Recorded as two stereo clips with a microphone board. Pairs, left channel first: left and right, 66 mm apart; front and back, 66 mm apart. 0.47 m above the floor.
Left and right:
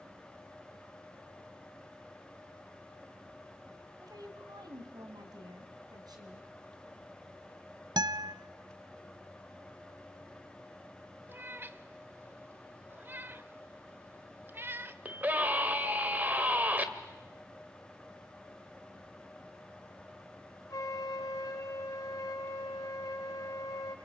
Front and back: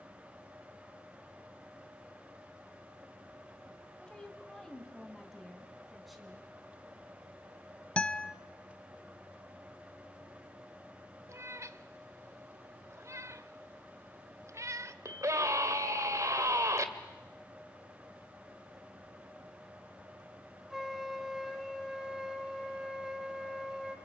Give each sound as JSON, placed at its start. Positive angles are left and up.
{"t": 4.0, "sound": "a woman speaking", "azimuth_deg": -80, "distance_m": 2.5}
{"t": 8.0, "sound": "a guitar", "azimuth_deg": -75, "distance_m": 0.6}
{"t": 11.3, "sound": "a cat meowing", "azimuth_deg": -140, "distance_m": 0.8}
{"t": 15.1, "sound": "a scream", "azimuth_deg": -150, "distance_m": 2.0}
{"t": 20.7, "sound": "a flute", "azimuth_deg": 95, "distance_m": 1.9}